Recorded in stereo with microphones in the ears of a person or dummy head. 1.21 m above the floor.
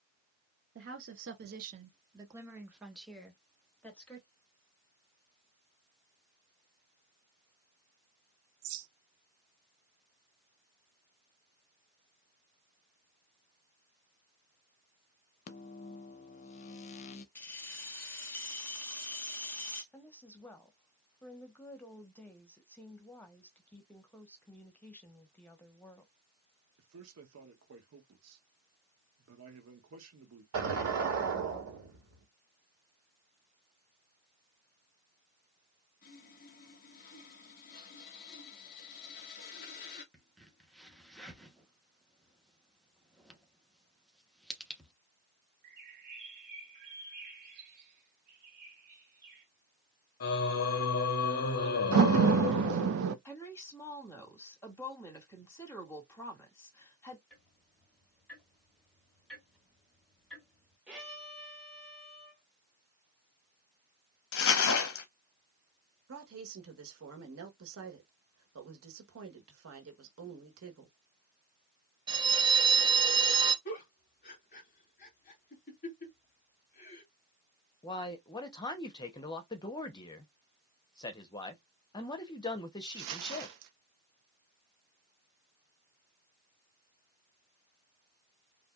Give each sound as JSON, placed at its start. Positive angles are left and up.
{"t": 0.8, "sound": "a woman speaking", "side_deg": -50, "distance_m": 1.0}
{"t": 8.6, "sound": "a bird", "side_deg": -85, "distance_m": 1.0}
{"t": 15.5, "sound": "a microwave", "side_deg": 35, "distance_m": 0.5}
{"t": 17.4, "sound": "keys jangling", "side_deg": 10, "distance_m": 1.2}
{"t": 19.9, "sound": "a woman speaking", "side_deg": 10, "distance_m": 0.9}
{"t": 26.8, "sound": "a man speaking", "side_deg": -70, "distance_m": 1.3}
{"t": 30.5, "sound": "an explosion", "side_deg": -65, "distance_m": 1.6}
{"t": 36.0, "sound": "sawing", "side_deg": 45, "distance_m": 2.0}
{"t": 40.1, "sound": "a crack", "side_deg": 0, "distance_m": 1.1}
{"t": 45.6, "sound": "a bird", "side_deg": -40, "distance_m": 1.0}
{"t": 50.2, "sound": "singing", "side_deg": 50, "distance_m": 1.1}
{"t": 51.9, "sound": "a door slam", "side_deg": -70, "distance_m": 0.7}
{"t": 53.2, "sound": "a woman speaking", "side_deg": 10, "distance_m": 2.5}
{"t": 57.3, "sound": "ticking", "side_deg": 0, "distance_m": 2.5}
{"t": 60.9, "sound": "a violin", "side_deg": -10, "distance_m": 1.7}
{"t": 64.3, "sound": "crumpling", "side_deg": 65, "distance_m": 0.7}
{"t": 66.1, "sound": "a woman speaking", "side_deg": -65, "distance_m": 1.4}
{"t": 72.1, "sound": "a bell", "side_deg": -30, "distance_m": 0.8}
{"t": 73.7, "sound": "a giggle", "side_deg": 40, "distance_m": 2.5}
{"t": 77.8, "sound": "a man speaking", "side_deg": 20, "distance_m": 0.7}
{"t": 82.9, "sound": "crumpling", "side_deg": -80, "distance_m": 1.0}